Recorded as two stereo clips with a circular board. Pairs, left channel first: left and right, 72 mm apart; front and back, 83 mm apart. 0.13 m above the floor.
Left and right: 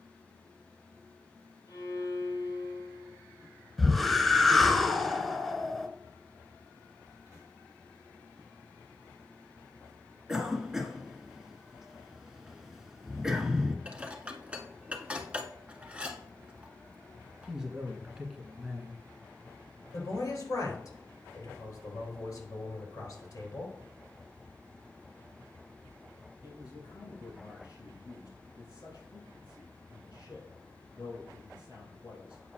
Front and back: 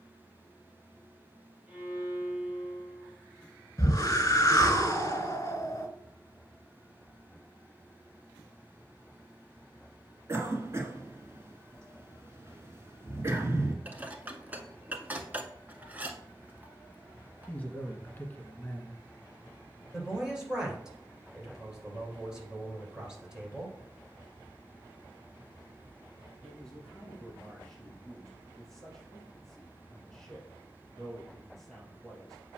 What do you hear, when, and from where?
1.7 s a violin: 100° left, 3.5 m
3.8 s a whoosh: 5° left, 0.7 m
10.3 s a cough: 165° right, 1.5 m
13.8 s dishes clattering: 140° right, 0.8 m
17.5 s a man speaking: 25° right, 1.2 m
19.9 s a man speaking: 100° left, 2.5 m
26.4 s a man speaking: 85° left, 3.5 m